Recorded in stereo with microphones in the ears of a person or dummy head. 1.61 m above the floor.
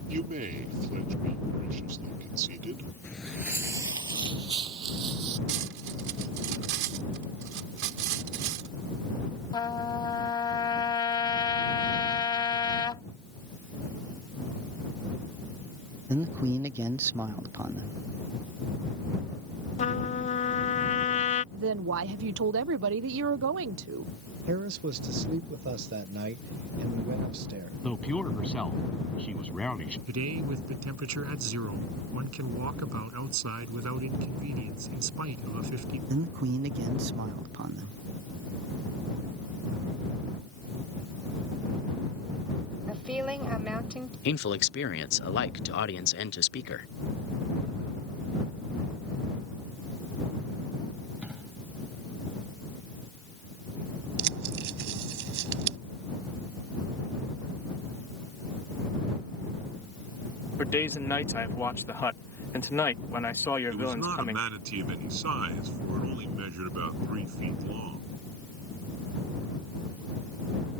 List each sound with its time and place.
0.1 s a man speaking: 40° right (ahead or behind)
3.0 s footsteps: 10° left (ahead or behind); by 5.4 s 30° right (ahead or behind)
5.5 s cutlery clinking: 60° right (ahead or behind)
9.5 s a trumpet: 20° left (ahead or behind)
16.1 s a man speaking: 15° right (ahead or behind)
19.8 s a trumpet: 40° left (ahead or behind)
21.5 s a woman speaking: 65° right (ahead or behind)
24.5 s a man speaking: 55° right (ahead or behind)
27.8 s a man speaking: 5° left (ahead or behind)
30.1 s a man speaking: 85° right
36.1 s a man speaking: 55° right (ahead or behind)
42.9 s a woman speaking: 5° right (ahead or behind)
44.2 s a man speaking: 60° left (ahead or behind)
51.2 s an explosion: 5° right (ahead or behind)
54.2 s a bird: 60° right (ahead or behind)
60.6 s a man speaking: 15° left (ahead or behind)
63.7 s a man speaking: 80° right